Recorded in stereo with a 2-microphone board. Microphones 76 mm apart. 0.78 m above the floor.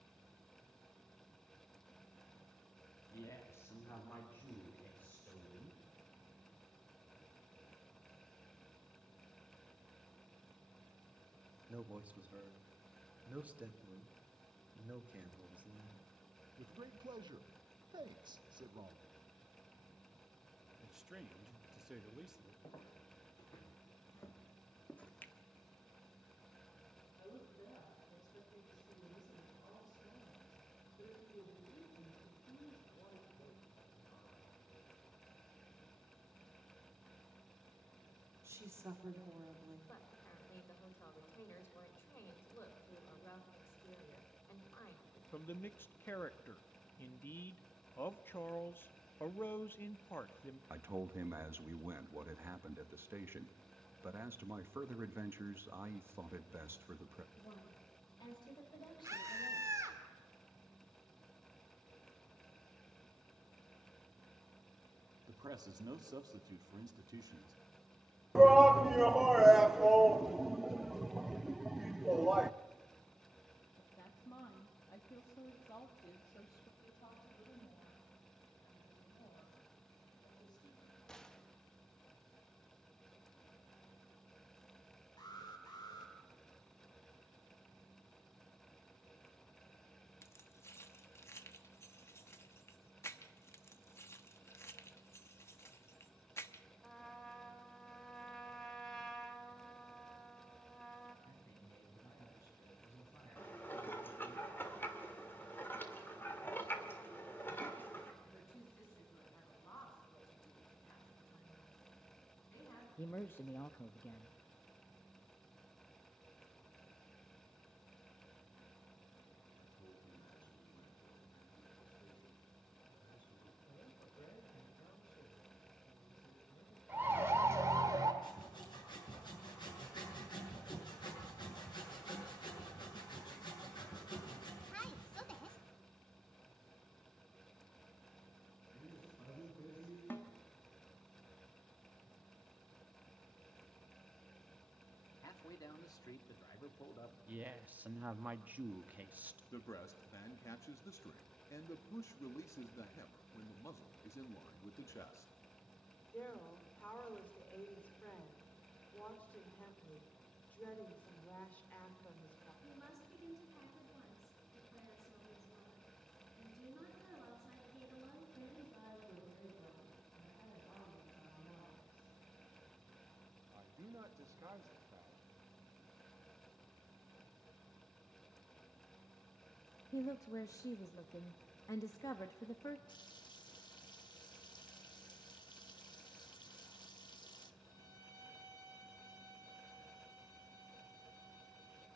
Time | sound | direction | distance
3.1 | a woman speaking | 45° left (ahead or behind) | 1.7 m
11.7 | a man speaking | 20° right (ahead or behind) | 1.4 m
16.6 | a man speaking | 70° right (ahead or behind) | 1.0 m
20.8 | a man speaking | 5° right (ahead or behind) | 0.9 m
22.6 | footsteps | 65° left (ahead or behind) | 4 m
25.2 | a finger snap | 25° left (ahead or behind) | 0.9 m
27.2 | a woman speaking | 55° left (ahead or behind) | 10 m
32.9 | a man speaking | 50° left (ahead or behind) | 3 m
38.4 | a woman speaking | 35° right (ahead or behind) | 2 m
39.9 | a woman speaking | 35° left (ahead or behind) | 3 m
45.3 | a man speaking | 30° left (ahead or behind) | 0.7 m
50.7 | a man speaking | 30° right (ahead or behind) | 1.0 m
57.4 | a woman speaking | 80° left | 3.5 m
59.0 | a scream | 40° right (ahead or behind) | 3 m
65.3 | a man speaking | 55° right (ahead or behind) | 1.2 m
68.3 | a shout | 5° right (ahead or behind) | 0.5 m
73.8 | a woman speaking | 45° left (ahead or behind) | 1.5 m
76.8 | a woman speaking | 70° left (ahead or behind) | 5.5 m
81.1 | a gunshot | 10° left (ahead or behind) | 0.9 m
85.2 | an alarm | 65° left (ahead or behind) | 3 m
90.2 | keys jangling | 35° left (ahead or behind) | 0.9 m
96.8 | a trumpet | 5° left (ahead or behind) | 2.0 m
101.2 | a man speaking | 40° left (ahead or behind) | 8 m
103.4 | dishes clattering | 30° left (ahead or behind) | 1.8 m
108.2 | a woman speaking | 35° left (ahead or behind) | 8 m
113.0 | a man speaking | 30° left (ahead or behind) | 0.6 m
119.6 | a man speaking | 85° left | 6.5 m
123.7 | a man speaking | 75° left (ahead or behind) | 3.5 m
126.9 | a siren | 20° right (ahead or behind) | 2.5 m
128.2 | sawing | 70° left (ahead or behind) | 7.5 m
134.7 | a woman speaking | 15° left (ahead or behind) | 1.0 m
138.7 | a man speaking | 25° left (ahead or behind) | 8 m
140.1 | a snare drum | 30° left (ahead or behind) | 1.7 m
145.2 | a man speaking | 50° left (ahead or behind) | 1.3 m
147.3 | a woman speaking | 20° right (ahead or behind) | 0.8 m
149.5 | a man speaking | 40° left (ahead or behind) | 1.1 m
156.1 | a woman speaking | 20° left (ahead or behind) | 3 m
162.6 | a woman speaking | 5° left (ahead or behind) | 9.5 m
168.3 | a woman speaking | 30° left (ahead or behind) | 6 m
173.5 | a man speaking | 40° right (ahead or behind) | 1.3 m
179.9 | a woman speaking | 45° left (ahead or behind) | 0.8 m
182.9 | a running tap | 80° left | 1.1 m
187.6 | a violin | 45° left (ahead or behind) | 5.5 m